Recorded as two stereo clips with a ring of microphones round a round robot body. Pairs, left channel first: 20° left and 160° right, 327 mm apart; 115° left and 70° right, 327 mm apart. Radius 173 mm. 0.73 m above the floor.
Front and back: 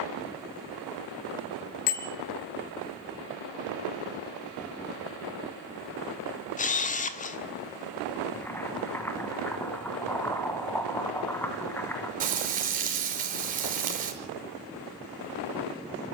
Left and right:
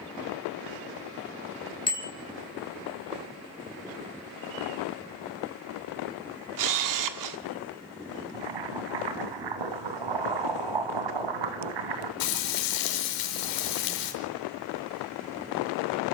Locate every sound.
1.9 s a bicycle bell: 35° left, 5.5 m
6.6 s a camera shutter: 45° right, 1.7 m
8.3 s boiling: 60° right, 2.5 m
12.2 s frying: 135° left, 5.5 m